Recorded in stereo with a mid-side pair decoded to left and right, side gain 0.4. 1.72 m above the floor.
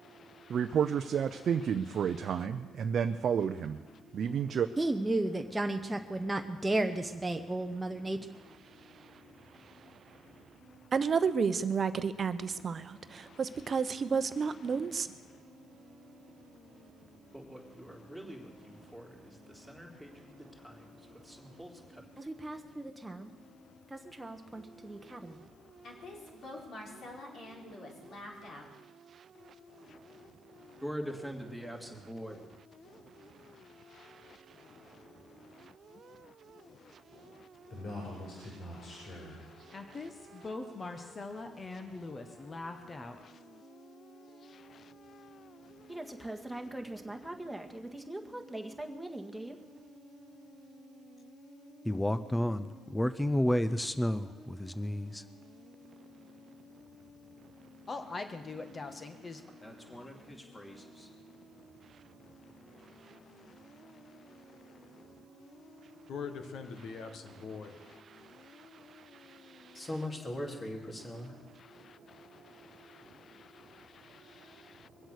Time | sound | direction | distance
0.5 | a man speaking | 60° right | 0.6 m
4.8 | a woman speaking | 15° right | 0.8 m
10.9 | a woman speaking | 45° right | 0.8 m
17.3 | a man speaking | 5° left | 3.5 m
22.2 | a woman speaking | 10° right | 1.2 m
25.8 | a woman speaking | 60° left | 4.5 m
30.8 | a man speaking | 5° left | 3 m
37.7 | a man speaking | 65° left | 5.5 m
39.7 | a woman speaking | 30° left | 1.2 m
45.9 | a woman speaking | straight ahead | 1.8 m
51.9 | a man speaking | 10° left | 0.6 m
57.9 | a woman speaking | 40° left | 1.8 m
59.6 | a man speaking | 20° left | 3 m
66.1 | a man speaking | 70° left | 1.6 m
69.8 | a man speaking | 35° left | 3.5 m